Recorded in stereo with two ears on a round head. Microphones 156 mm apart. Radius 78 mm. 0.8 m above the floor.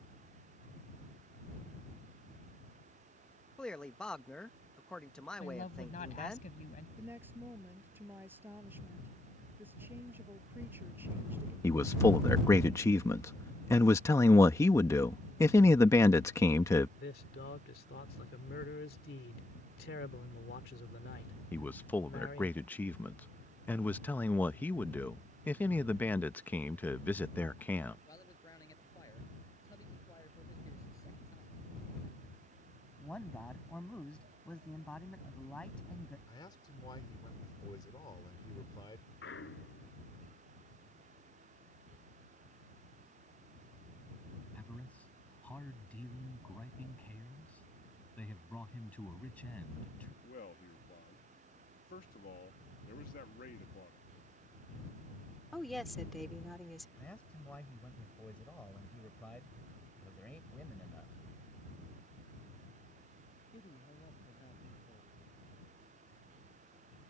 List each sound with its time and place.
3.6 s a man speaking: 5° left (ahead or behind)
5.4 s a woman speaking: 50° left (ahead or behind)
7.0 s a woman speaking: 10° right (ahead or behind)
11.6 s a man speaking: 20° left (ahead or behind)
17.0 s a man speaking: 60° left (ahead or behind)
21.5 s a man speaking: 10° left (ahead or behind)
28.1 s a man speaking: 20° left (ahead or behind)
33.0 s a man speaking: 5° left (ahead or behind)
36.3 s a man speaking: 25° left (ahead or behind)
39.2 s a clunk: 75° left (ahead or behind)
44.5 s a man speaking: 10° left (ahead or behind)
50.2 s a man speaking: 55° left (ahead or behind)
55.5 s a woman speaking: centre (ahead or behind)
57.0 s a man speaking: 10° left (ahead or behind)
63.5 s a man speaking: 35° left (ahead or behind)